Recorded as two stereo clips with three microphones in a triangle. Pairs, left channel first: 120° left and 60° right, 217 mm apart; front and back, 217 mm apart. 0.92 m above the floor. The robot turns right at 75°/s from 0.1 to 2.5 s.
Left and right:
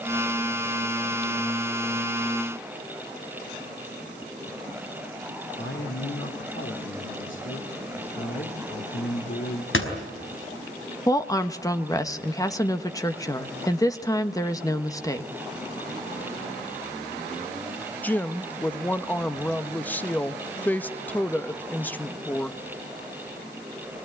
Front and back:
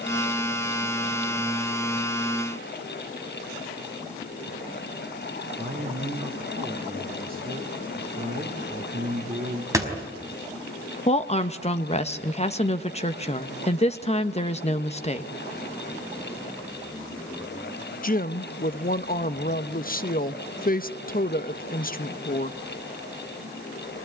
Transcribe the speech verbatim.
Paul Armstrong rests in Casanova Churchyard, and this time there is no mistake. Jim, with one arm around Lucille, faced Toda at the instrument board.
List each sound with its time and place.
5.6 s a man speaking: 135° left, 2.5 m
9.7 s a door slam: 105° left, 5 m
11.1 s a woman speaking: 50° left, 1.0 m
18.0 s a woman speaking: 40° left, 0.8 m